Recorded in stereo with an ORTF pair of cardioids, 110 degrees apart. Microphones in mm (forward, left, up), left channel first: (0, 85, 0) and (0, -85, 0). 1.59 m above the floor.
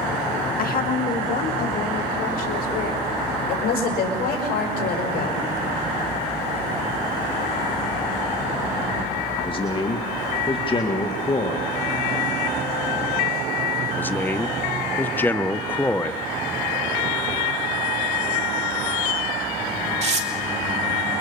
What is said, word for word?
I have only one pandemic conscience where it must have been quite hard to let it go. His name was General Croy. His name was General Croy.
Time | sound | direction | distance
0.6 | a woman speaking | 60° left | 1.6 m
3.5 | a woman speaking | 65° left | 5 m
9.4 | a man speaking | 30° left | 2 m
14.0 | a man speaking | 10° left | 1.2 m
20.0 | tearing paper | 40° right | 2.5 m